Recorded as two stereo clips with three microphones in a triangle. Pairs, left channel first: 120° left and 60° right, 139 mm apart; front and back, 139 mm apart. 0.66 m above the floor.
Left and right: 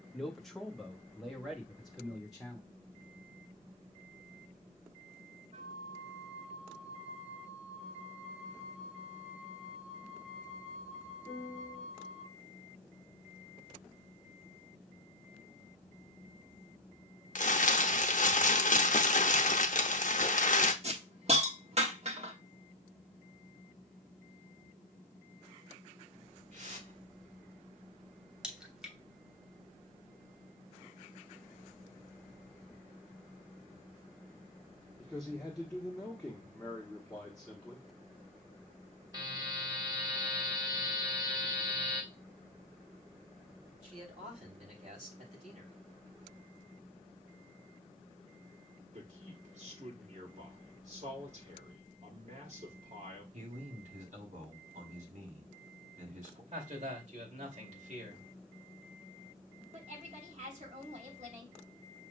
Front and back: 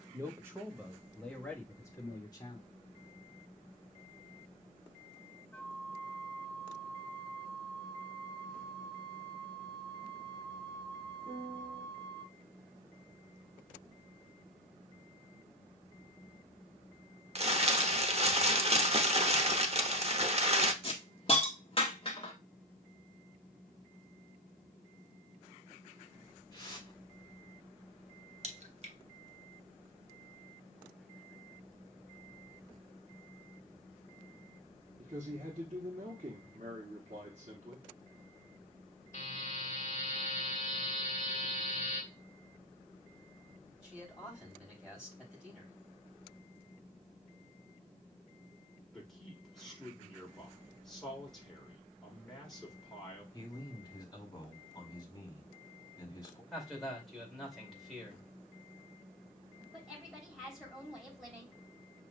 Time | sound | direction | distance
0.1 | a man speaking | 150° right | 1.0 m
5.5 | a flute | 80° right | 1.0 m
11.2 | a piano | 105° right | 4 m
17.4 | crumpling | 140° left | 0.7 m
20.8 | a hiss | 35° right | 1.1 m
26.5 | a whoosh | 60° right | 2 m
28.4 | a crack | 145° right | 1.0 m
35.0 | a man speaking | 155° right | 1.1 m
39.1 | a buzzer | straight ahead | 1.6 m
43.8 | a man speaking | 95° right | 4.5 m
48.9 | a man speaking | 90° right | 2.5 m
53.3 | a man speaking | 60° right | 2 m
56.5 | a man speaking | 90° right | 2.5 m
59.7 | a woman speaking | 95° right | 3 m